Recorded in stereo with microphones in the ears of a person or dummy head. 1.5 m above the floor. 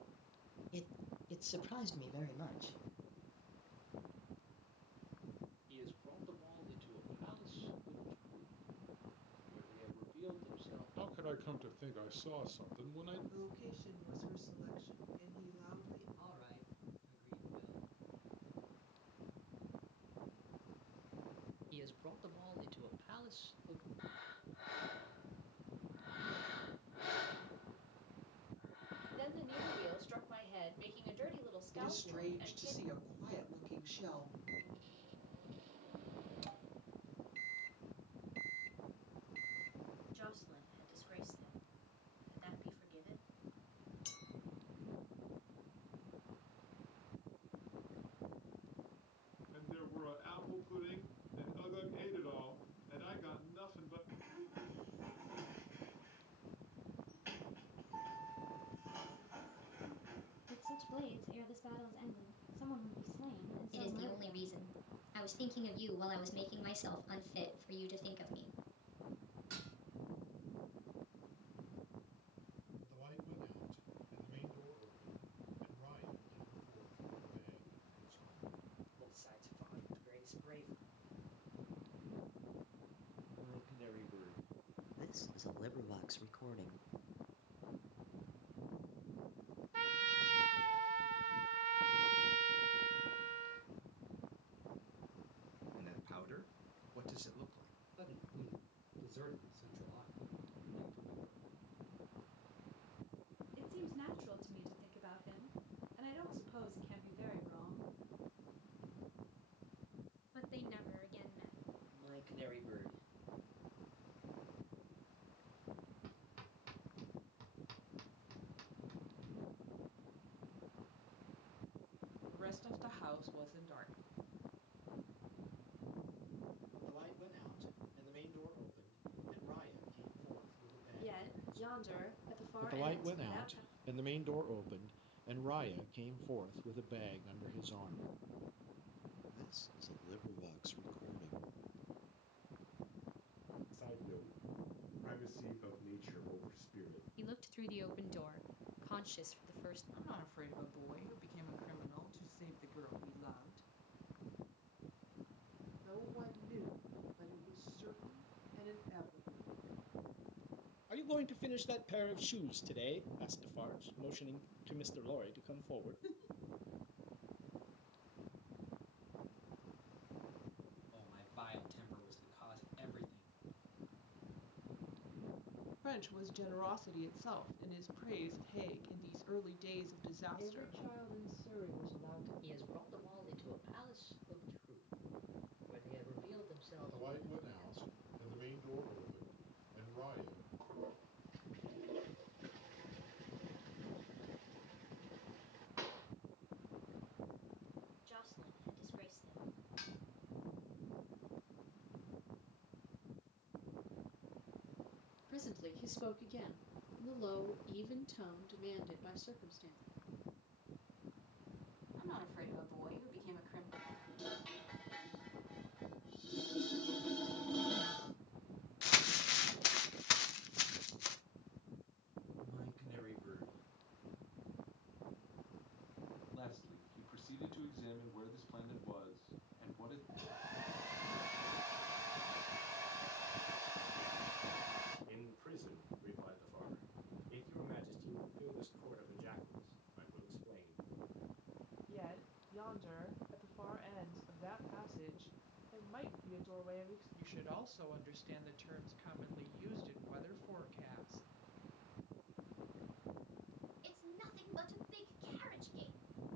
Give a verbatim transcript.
It, it surprised me very much. He has brought them all into a palace built room, where they have revealed themselves. How could I come to think I saw something when I... The location was her selection, and he loudly... All right, agreed Will. He has brought them all into a palace built... Then the needle wheel struck my head, making a dirty little scalpel. It is strange to see a quiet-looking shell. Jocelyn had disgraced them. Could that be forgiven? And there were an apple pudding, and Ugug ate it all, and I got nothing but... With such blades, ere this battle is ended, someone would be slain, and so... It is the only reason. I was thinking of you while I was making myself unfit for you to think of me. The light went out, and the main door opened, and Ryan came forth with a bag under his arm. Both sides fought with the greatest bravery. My canary bird. This is a LibriVox recording. And that powder? What does it look like? Hutton Moon, deserted in Central Isle. You remember. It seems natural to me to think about him, and I don't suppose it can be very wrong. But they never again met. My canary bird. The rest of the house was in darkness. But the light went out, and the main door opened, and Ryan came forth with a bag Yet, under his yonder, arm. At the far but the light end, went out, and the main door opened, and Raya came forth with a bag under his arm. This is a LibriVox recording. Side note, primacy of nature over spirit. He looked through the open door, conscious for the first... I'm not afraid of a boy who became a criminal to save the girl he loved. No one knew, but it was certain and inevitable. Are you going to finish that pair of shoes today? Asked Defarge, motioning to Mister Lorry to come forward. Oh, my vile temper was the cause of everything. French was generosity itself in his praise of Haig in these early days of disaster. Every child in Surrey was allowed to... He has brought them all into a palace of truth, where they have revealed themselves... But the light went out, and the main door opened, and Raya... Jocelyn had disgraced them. Presently he spoke again, in the low, even tone demanded by circumstance. I'm not afraid of a boy who became a criminal. My canary bird. Lastly, he proceeded to examine where this planet was, and what it... In prison, replied the farmer. If your majesty will clear this court of the jackals, I will explain. Yet, yonder, at the far end of that passage, there might be a doorway of... Ex you should also understand the terms commonly used in weather forecasts. It's nothing but a big carriage gate.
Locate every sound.
0.7 s a man speaking: 50° left (ahead or behind), 1.4 m; by 2.8 s 5° left (ahead or behind), 1.4 m
5.7 s a man speaking: 40° right (ahead or behind), 3.5 m
11.0 s a man speaking: 40° right (ahead or behind), 0.9 m
13.3 s a woman speaking: 75° right (ahead or behind), 3.5 m
16.2 s a man speaking: 90° right, 5.5 m
21.7 s a man speaking: 55° right (ahead or behind), 1.1 m
24.0 s breathing: 65° left (ahead or behind), 2 m
29.1 s a woman speaking: 80° right, 5.5 m
31.7 s a woman speaking: 80° right, 4.5 m
34.5 s a microwave: 40° right (ahead or behind), 0.5 m
40.1 s a woman speaking: 85° right, 4 m
44.0 s a clink: 35° left (ahead or behind), 1.3 m
49.5 s a man speaking: 40° left (ahead or behind), 3 m
54.1 s a sliding door: 10° right (ahead or behind), 1.8 m
60.5 s a woman speaking: 40° left (ahead or behind), 2.5 m
63.7 s a woman speaking: 65° left (ahead or behind), 3 m
69.5 s dishes clattering: 75° right (ahead or behind), 3.5 m
72.8 s a man speaking: 55° right (ahead or behind), 7 m
79.0 s a man speaking: 60° right (ahead or behind), 5.5 m
83.3 s a man speaking: 45° right (ahead or behind), 0.8 m
85.0 s a man speaking: 60° left (ahead or behind), 0.8 m
89.7 s a trumpet: 40° right (ahead or behind), 0.8 m
95.8 s a man speaking: 80° right, 1.9 m
98.0 s a man speaking: 45° right (ahead or behind), 5.5 m
103.6 s a woman speaking: 75° right (ahead or behind), 1.1 m
110.3 s a woman speaking: 70° left (ahead or behind), 0.9 m
111.9 s a man speaking: 50° right (ahead or behind), 4 m
116.0 s hammering: 55° right (ahead or behind), 3.5 m
122.3 s a woman speaking: 80° right, 1.8 m
126.8 s a man speaking: 75° right (ahead or behind), 6 m
131.0 s a woman speaking: 60° left (ahead or behind), 2.5 m
132.6 s a man speaking: 30° right (ahead or behind), 0.6 m
139.3 s a man speaking: 40° left (ahead or behind), 0.7 m
143.7 s a man speaking: 70° left (ahead or behind), 1.4 m
147.2 s a woman speaking: 50° left (ahead or behind), 0.5 m
149.9 s a woman speaking: 65° left (ahead or behind), 1.2 m
155.8 s a woman speaking: 70° right (ahead or behind), 2.5 m
160.9 s a man speaking: 35° left (ahead or behind), 0.7 m
166.0 s a giggle: 70° left (ahead or behind), 0.9 m
170.9 s a man speaking: 35° left (ahead or behind), 3 m
175.8 s a woman speaking: 85° left, 0.8 m
180.4 s a woman speaking: 35° left (ahead or behind), 1.8 m
182.4 s a man speaking: 15° right (ahead or behind), 3 m
186.8 s a man speaking: 35° right (ahead or behind), 3.5 m
190.6 s a toilet flushing: 30° right (ahead or behind), 0.5 m
195.8 s a pop: 10° right (ahead or behind), 1.2 m
198.1 s a woman speaking: 45° right (ahead or behind), 4.5 m
199.8 s dishes clattering: 30° left (ahead or behind), 0.6 m
205.3 s a woman speaking: 45° left (ahead or behind), 2.5 m
212.0 s a woman speaking: 90° right, 6 m
213.7 s dishes clattering: centre (ahead or behind), 2.0 m
218.8 s crumpling: 65° left (ahead or behind), 0.9 m
222.4 s a man speaking: 75° right (ahead or behind), 6.5 m
226.3 s a man speaking: 35° left (ahead or behind), 2.5 m
230.1 s a hair dryer: 10° right (ahead or behind), 1.9 m
235.1 s a man speaking: 85° right, 5 m
241.9 s a woman speaking: 5° left (ahead or behind), 0.7 m
247.2 s a woman speaking: 70° right (ahead or behind), 1.6 m
253.8 s a woman speaking: 75° right (ahead or behind), 4 m